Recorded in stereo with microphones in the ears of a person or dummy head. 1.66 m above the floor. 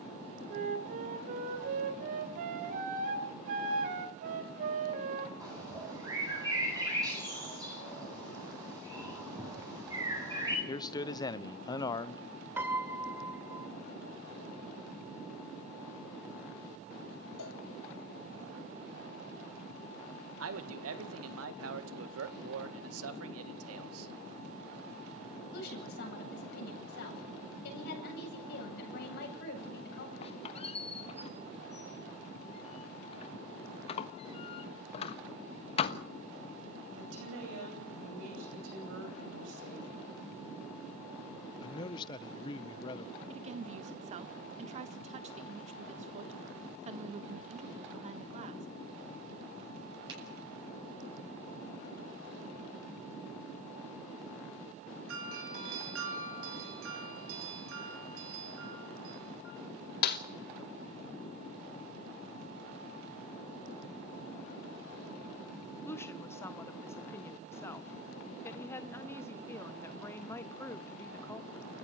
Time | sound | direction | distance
0.5 | a flute | 40° right (ahead or behind) | 2 m
5.4 | a bird | 15° right (ahead or behind) | 9.5 m
10.7 | a man speaking | 25° left (ahead or behind) | 0.8 m
12.6 | a piano | 15° right (ahead or behind) | 1.9 m
17.4 | a cowbell | 75° left (ahead or behind) | 3 m
20.4 | a man speaking | 85° right | 2.0 m
25.5 | a woman speaking | 55° left (ahead or behind) | 8.5 m
30.2 | a squeak | 35° left (ahead or behind) | 1.2 m
37.0 | a woman speaking | 75° right (ahead or behind) | 9.5 m
41.6 | a man speaking | 25° left (ahead or behind) | 0.8 m
43.3 | a woman speaking | 35° right (ahead or behind) | 1.4 m
50.1 | a finger snap | 30° right (ahead or behind) | 9.5 m
55.1 | a doorbell | 80° right | 6 m
60.0 | a snare drum | 50° left (ahead or behind) | 1.2 m
65.8 | a woman speaking | 20° left (ahead or behind) | 1.3 m